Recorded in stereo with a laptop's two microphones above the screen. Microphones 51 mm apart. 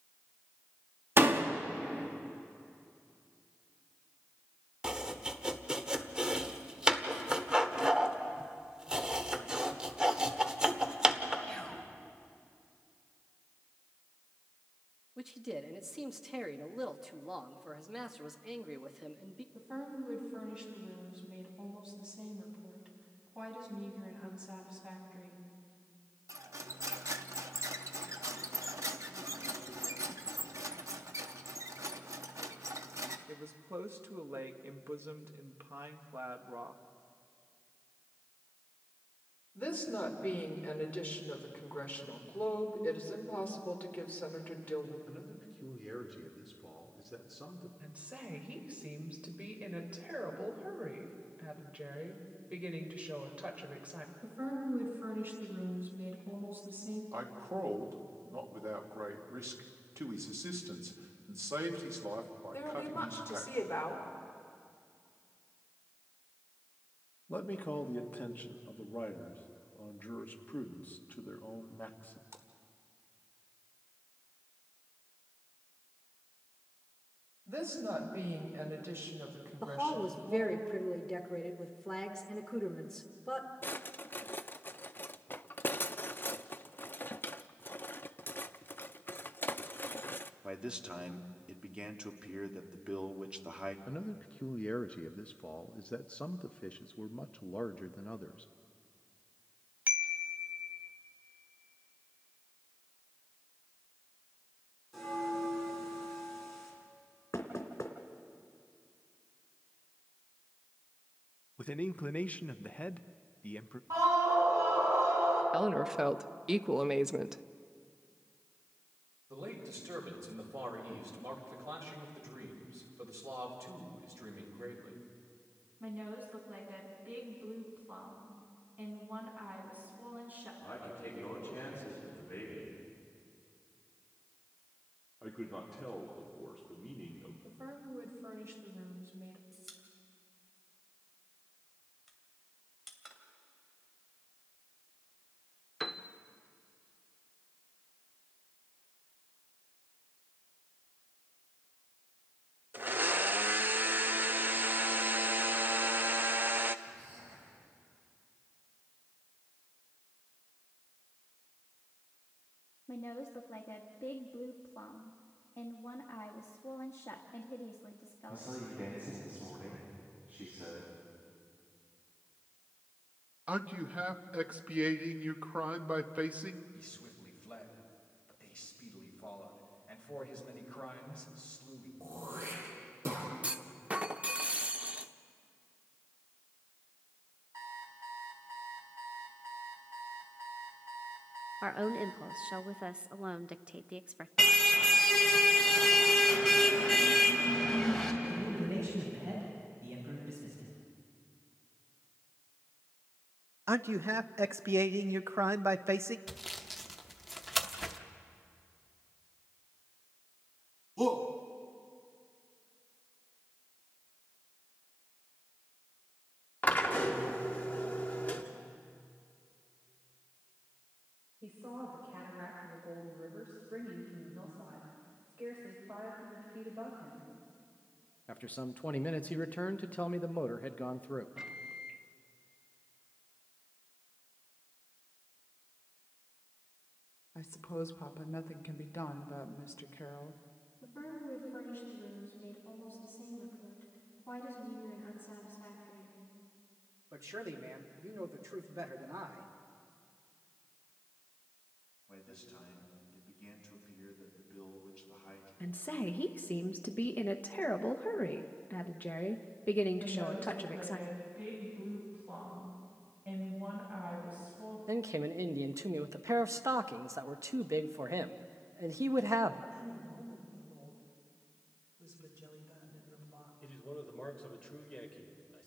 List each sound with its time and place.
1.2 s a door slam: 50° right (ahead or behind), 1.4 m
4.8 s chopping: 15° right (ahead or behind), 1.5 m
11.5 s whispering: 15° left (ahead or behind), 5 m
15.2 s a man speaking: 10° right (ahead or behind), 1.4 m
19.5 s a woman speaking: 15° right (ahead or behind), 7.5 m
26.3 s cutlery clinking: 85° right, 1.0 m
33.3 s a woman speaking: 55° right (ahead or behind), 1.4 m
39.5 s a woman speaking: 30° left (ahead or behind), 3.5 m
45.1 s a man speaking: centre (ahead or behind), 2.5 m
47.8 s a woman speaking: 25° right (ahead or behind), 3.5 m
54.2 s a woman speaking: 50° right (ahead or behind), 6 m
57.1 s a man speaking: 70° right (ahead or behind), 2 m
62.5 s a woman speaking: 50° left (ahead or behind), 3.5 m
67.3 s a man speaking: 35° left (ahead or behind), 1.8 m
72.3 s a splash: 60° right (ahead or behind), 1.6 m
77.5 s a woman speaking: 55° right (ahead or behind), 4 m
79.6 s a woman speaking: centre (ahead or behind), 1.0 m
83.6 s a drawer: 45° left (ahead or behind), 0.5 m
90.4 s a man speaking: 20° right (ahead or behind), 1.7 m
93.9 s a man speaking: 25° left (ahead or behind), 0.7 m
99.9 s a chime: 30° right (ahead or behind), 1.2 m
104.9 s a bell: centre (ahead or behind), 8.5 m
107.3 s knocking: 80° left, 2 m
111.6 s a man speaking: 25° left (ahead or behind), 0.5 m
113.9 s a scream: 90° right, 6 m
115.5 s a woman speaking: 10° right (ahead or behind), 0.6 m
119.3 s a man speaking: 80° right, 4.5 m
125.8 s a woman speaking: 35° right (ahead or behind), 7.5 m
130.6 s a man speaking: 40° left (ahead or behind), 9.5 m
135.2 s a man speaking: centre (ahead or behind), 3 m
137.4 s a woman speaking: 60° right (ahead or behind), 4.5 m
139.5 s a pop: centre (ahead or behind), 3 m
145.8 s a piano: centre (ahead or behind), 1.1 m
152.7 s a blender: 40° right (ahead or behind), 0.6 m
156.8 s whispering: 70° right (ahead or behind), 9 m
162.9 s a woman speaking: 70° left (ahead or behind), 1.3 m
168.3 s a man speaking: 35° right (ahead or behind), 7.5 m
173.5 s a man speaking: 30° right (ahead or behind), 1.2 m
176.7 s a man speaking: 20° left (ahead or behind), 5 m
182.0 s throat clearing: 65° right (ahead or behind), 7 m
183.4 s a clunk: 25° right (ahead or behind), 0.6 m
187.5 s an alarm clock: 80° right, 4.5 m
191.6 s a woman speaking: 20° right (ahead or behind), 0.7 m
194.4 s a car horn: 10° left (ahead or behind), 3.5 m
198.2 s a man speaking: 65° right (ahead or behind), 5.5 m
203.7 s a man speaking: 60° right (ahead or behind), 0.6 m
206.3 s sawing: centre (ahead or behind), 0.8 m
211.0 s a shout: 10° right (ahead or behind), 1.4 m
216.6 s a drill: 30° left (ahead or behind), 2.5 m
221.4 s a woman speaking: 60° right (ahead or behind), 5 m
228.3 s a man speaking: 30° left (ahead or behind), 0.7 m
231.4 s a microwave: 10° right (ahead or behind), 0.9 m
237.3 s a woman speaking: 60° left (ahead or behind), 1.1 m
240.8 s a woman speaking: 40° left (ahead or behind), 9.5 m
247.1 s a man speaking: 80° right, 1.8 m
252.1 s a man speaking: 15° left (ahead or behind), 8 m
255.6 s a woman speaking: 35° left (ahead or behind), 1.0 m
260.0 s a woman speaking: 35° right (ahead or behind), 6 m
264.9 s a man speaking: 75° right (ahead or behind), 0.8 m
269.7 s a woman speaking: 70° right (ahead or behind), 6 m
273.6 s a man speaking: 20° left (ahead or behind), 3.5 m